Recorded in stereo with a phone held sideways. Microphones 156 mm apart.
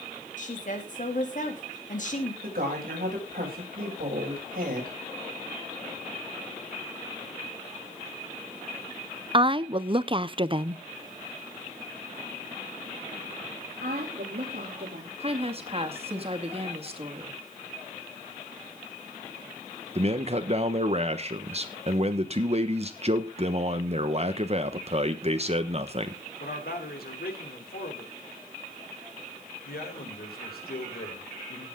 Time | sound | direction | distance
0.4 | a woman speaking | 55° left (ahead or behind) | 3 m
2.4 | a woman speaking | 65° right (ahead or behind) | 7.5 m
9.3 | a woman speaking | 35° right (ahead or behind) | 0.6 m
13.8 | a woman speaking | 85° right | 3 m
15.2 | a woman speaking | 40° right (ahead or behind) | 2 m
19.9 | a man speaking | 45° right (ahead or behind) | 1.1 m
26.4 | a man speaking | 85° left | 3 m
29.6 | a man speaking | 85° left | 6 m